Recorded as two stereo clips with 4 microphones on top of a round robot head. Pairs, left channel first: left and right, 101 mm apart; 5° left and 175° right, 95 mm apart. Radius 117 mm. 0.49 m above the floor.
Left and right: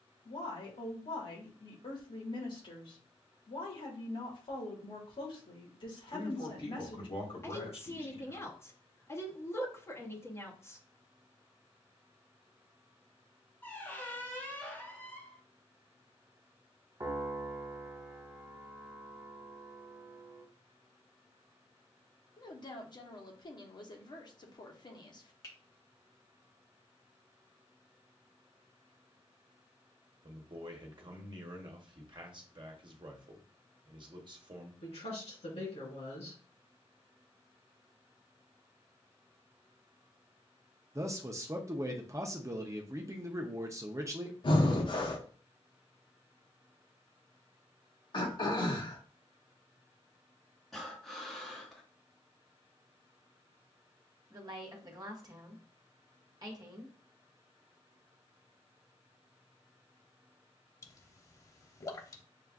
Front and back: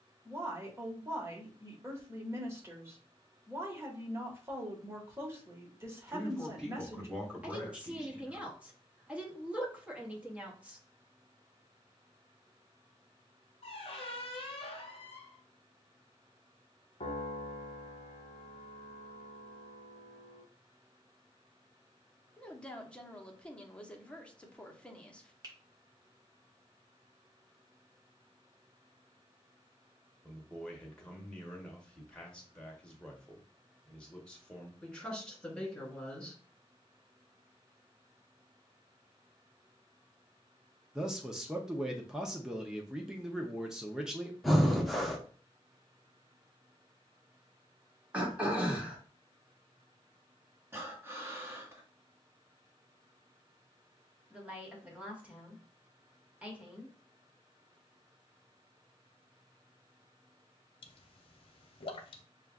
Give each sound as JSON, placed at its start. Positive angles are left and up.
{"t": 0.2, "sound": "a woman speaking", "azimuth_deg": 125, "distance_m": 1.6}
{"t": 6.1, "sound": "a man speaking", "azimuth_deg": 100, "distance_m": 2.0}
{"t": 7.4, "sound": "a woman speaking", "azimuth_deg": 120, "distance_m": 1.4}
{"t": 13.6, "sound": "a squeak", "azimuth_deg": 20, "distance_m": 0.8}
{"t": 17.0, "sound": "a piano", "azimuth_deg": -35, "distance_m": 0.8}
{"t": 22.4, "sound": "a woman speaking", "azimuth_deg": 80, "distance_m": 1.1}
{"t": 25.4, "sound": "a finger snap", "azimuth_deg": 140, "distance_m": 1.4}
{"t": 30.2, "sound": "a man speaking", "azimuth_deg": -75, "distance_m": 1.1}
{"t": 34.8, "sound": "a woman speaking", "azimuth_deg": 90, "distance_m": 3.0}
{"t": 41.0, "sound": "a man speaking", "azimuth_deg": -100, "distance_m": 0.7}
{"t": 44.4, "sound": "breathing", "azimuth_deg": 95, "distance_m": 1.1}
{"t": 48.1, "sound": "throat clearing", "azimuth_deg": 110, "distance_m": 1.7}
{"t": 50.7, "sound": "breathing", "azimuth_deg": 175, "distance_m": 1.3}
{"t": 54.3, "sound": "a woman speaking", "azimuth_deg": -105, "distance_m": 1.4}
{"t": 60.8, "sound": "a pop", "azimuth_deg": 30, "distance_m": 0.6}